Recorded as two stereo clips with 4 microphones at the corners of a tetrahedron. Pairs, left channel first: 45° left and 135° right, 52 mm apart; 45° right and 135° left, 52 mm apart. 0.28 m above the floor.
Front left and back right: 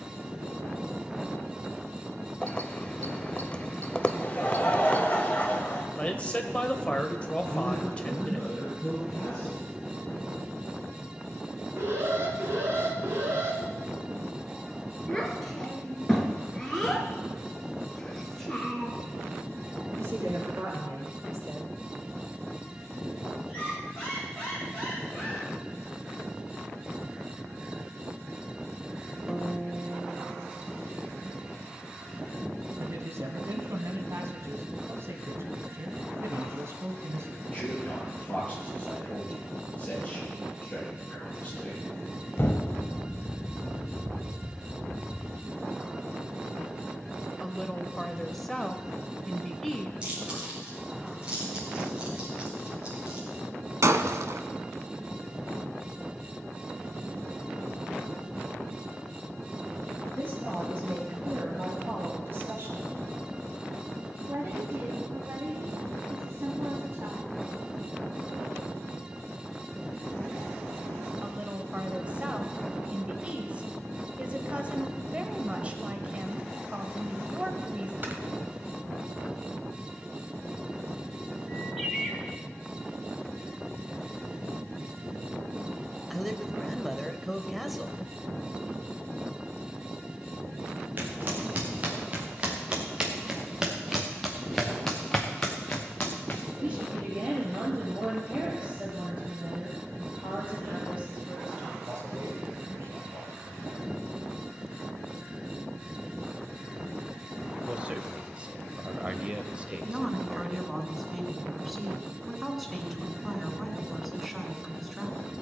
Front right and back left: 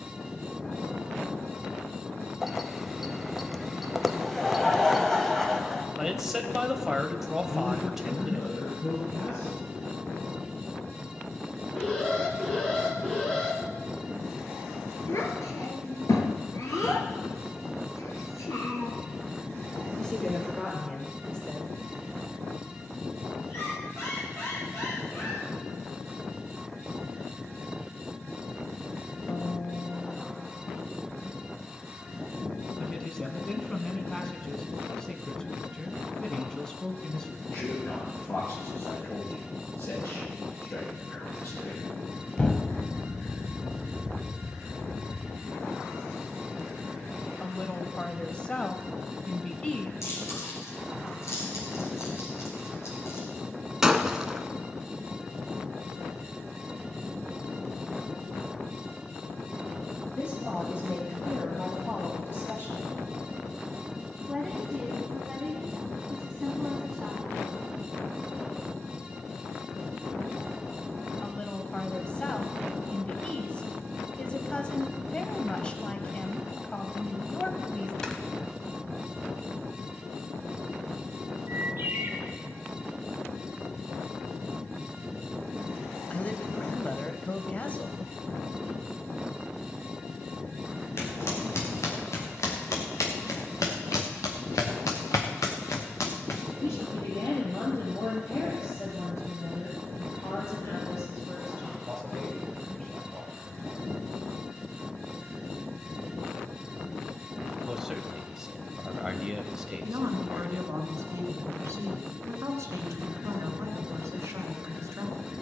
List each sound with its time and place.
2.4 s keys jangling: 50° left, 0.8 m
4.1 s laughter: 35° left, 1.7 m
6.0 s a man speaking: 65° left, 1.3 m
7.5 s a man speaking: 25° right, 5 m
11.8 s an alarm: 115° right, 4.5 m
15.1 s a child speaking: 35° right, 3 m
20.0 s a woman speaking: 115° right, 4.5 m
23.5 s a squeak: 20° right, 7.5 m
29.3 s a guitar: 55° right, 0.9 m
32.8 s a man speaking: 120° right, 2 m
37.5 s a man speaking: 15° right, 7 m
42.4 s an explosion: 20° left, 0.6 m
47.4 s a woman speaking: 30° right, 0.9 m
50.0 s chewing: 65° right, 6 m
53.8 s breaking glass: 145° right, 0.9 m
60.1 s a woman speaking: 90° right, 4.5 m
64.3 s a woman speaking: 140° right, 1.7 m
71.2 s a woman speaking: 95° right, 1.3 m
78.0 s snoring: 115° right, 1.6 m
81.5 s a bird: 145° left, 1.8 m
86.1 s a man speaking: 50° right, 1.1 m
91.0 s footsteps: 80° right, 3.5 m; by 96.4 s 10° right, 2 m
96.6 s a woman speaking: 60° right, 6.5 m
101.8 s a man speaking: 120° right, 6.5 m
107.7 s a man speaking: 155° right, 1.0 m
109.8 s a woman speaking: 140° left, 2.5 m